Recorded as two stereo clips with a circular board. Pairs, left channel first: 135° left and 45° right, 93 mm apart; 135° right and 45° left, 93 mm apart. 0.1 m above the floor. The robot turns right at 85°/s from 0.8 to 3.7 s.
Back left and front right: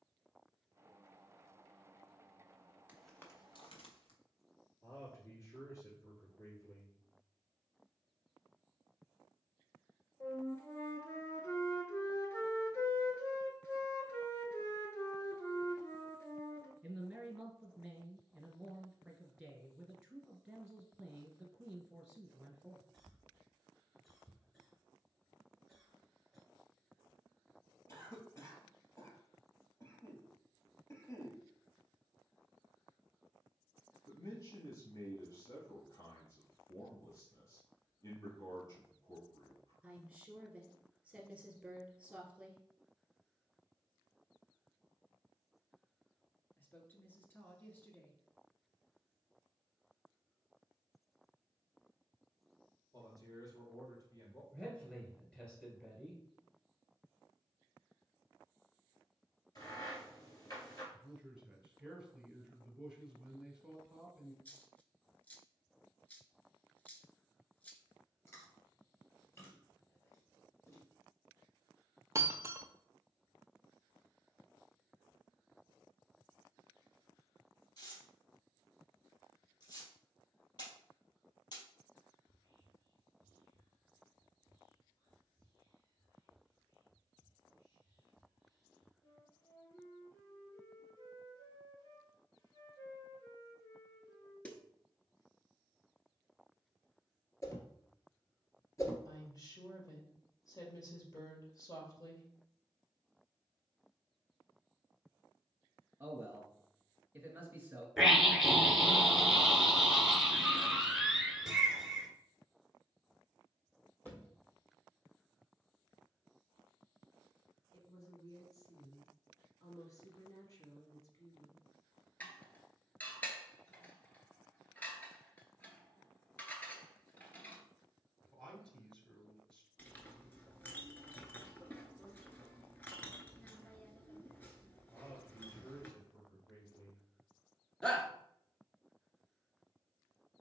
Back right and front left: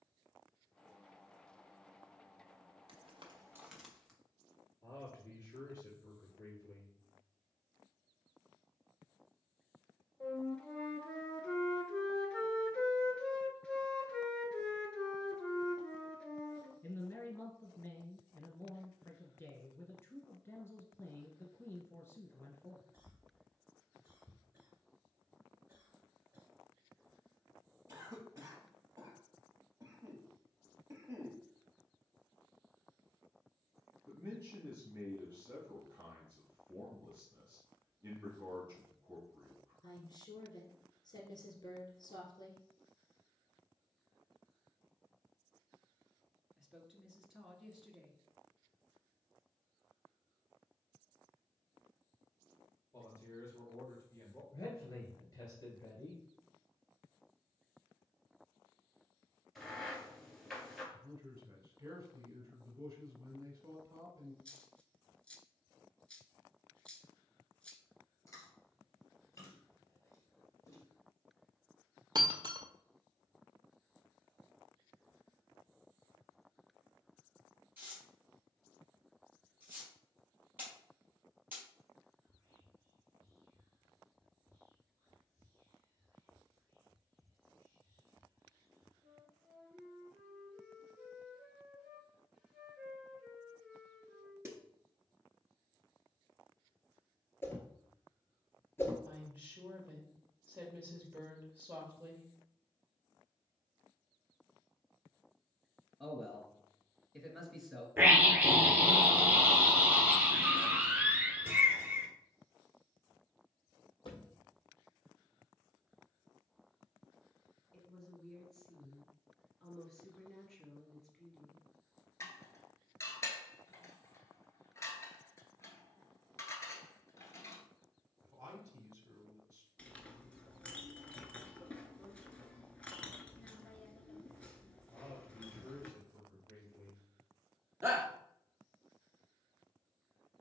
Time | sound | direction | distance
2.9 | footsteps | 25° left | 1.2 m
4.8 | a man speaking | 170° left | 2 m
10.2 | a flute | 155° left | 0.9 m
16.8 | a man speaking | 115° right | 1.4 m
22.9 | a cough | 60° left | 1.8 m
27.9 | a cough | 90° left | 1.9 m
34.1 | a man speaking | 105° left | 2.5 m
39.8 | a woman speaking | 125° right | 1.9 m
46.6 | a woman speaking | 115° left | 1.2 m
52.9 | a man speaking | 170° left | 2.5 m
54.5 | a man speaking | 145° right | 2 m
59.5 | a crack | 135° left | 2.5 m
60.9 | a man speaking | 35° left | 1.4 m
64.5 | a dropped coin | 170° left | 0.6 m
68.3 | chewing | 175° right | 2.5 m
72.2 | breaking glass | 10° left | 0.6 m
77.8 | tearing paper | 110° left | 2.5 m
82.2 | whispering | 170° left | 2.5 m
89.0 | a flute | 125° left | 2.5 m
94.5 | a snare drum | 75° left | 0.8 m
97.4 | a whoosh | 170° left | 1.3 m
99.0 | a woman speaking | 105° left | 2 m
106.0 | a man speaking | 35° right | 1.1 m
108.0 | a scream | 35° left | 1.4 m
114.0 | a thud | 155° right | 1.5 m
117.7 | a woman speaking | 140° left | 1.6 m
122.2 | dishes clattering | 165° right | 0.9 m
128.2 | a man speaking | 60° left | 1.6 m
129.8 | a clink | 170° left | 0.7 m
134.9 | a man speaking | 170° left | 2.5 m
137.8 | a shout | 65° left | 1.2 m